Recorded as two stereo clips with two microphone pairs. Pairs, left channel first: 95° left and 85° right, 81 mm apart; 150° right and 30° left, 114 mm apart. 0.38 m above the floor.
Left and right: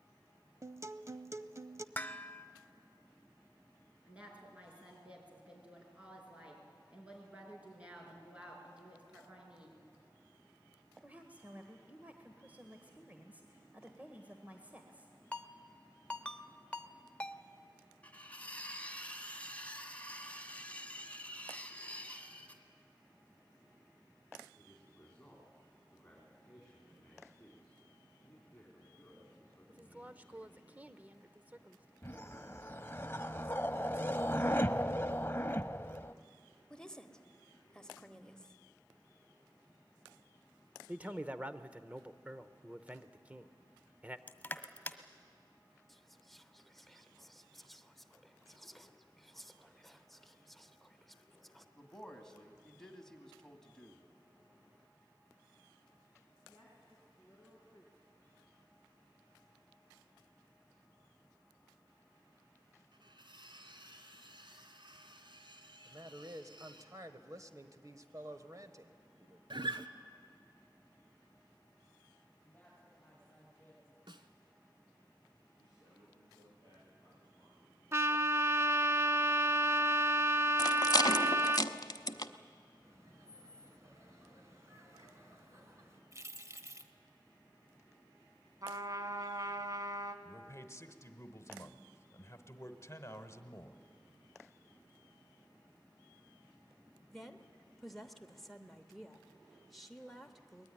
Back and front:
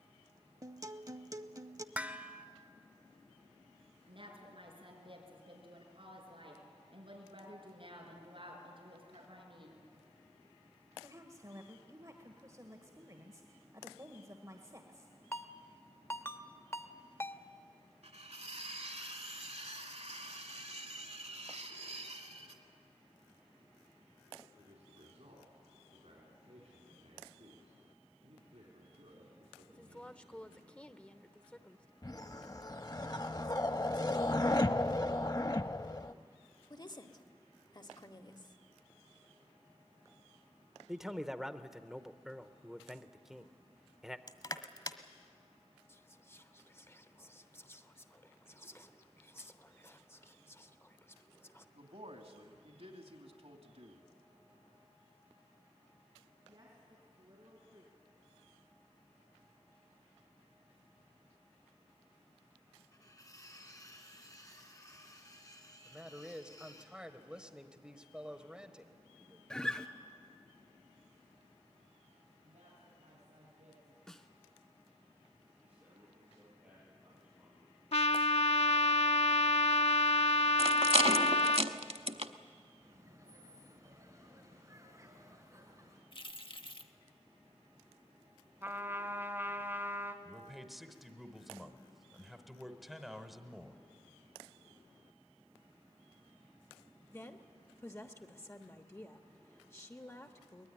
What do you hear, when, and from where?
0.6 s a guitar: 35° right, 0.6 m
1.9 s dishes clattering: 85° left, 0.7 m
4.1 s a woman speaking: 10° right, 5.5 m
11.0 s a woman speaking: 25° right, 1.7 m
15.3 s a ringtone: 160° left, 0.9 m
18.0 s cutlery clinking: 20° left, 1.8 m
24.6 s a man speaking: 15° left, 4 m
29.7 s a woman speaking: 100° right, 0.8 m
32.0 s a whoosh: 155° left, 0.6 m
36.7 s a woman speaking: 175° left, 1.2 m
40.9 s a man speaking: 60° right, 0.8 m
44.3 s crushing: 165° left, 1.4 m
45.9 s whispering: 175° right, 0.8 m
51.8 s a man speaking: 10° left, 2.5 m
56.5 s a woman speaking: 20° right, 4 m
62.9 s cutlery clinking: 95° right, 2.5 m
65.8 s a man speaking: 55° right, 1.5 m
69.5 s a guitar: 70° right, 1.1 m
72.4 s a woman speaking: 20° left, 7.5 m
74.1 s a snare drum: 70° right, 1.1 m
75.6 s a man speaking: 55° right, 9 m
77.9 s a trumpet: 135° right, 0.5 m
80.6 s a rattle: 55° left, 0.8 m
82.8 s laughter: 35° right, 5 m
86.1 s keys jangling: 125° right, 1.0 m
88.6 s a trumpet: 45° right, 1.4 m
90.2 s a man speaking: 115° left, 1.3 m
97.1 s a woman speaking: 175° right, 1.2 m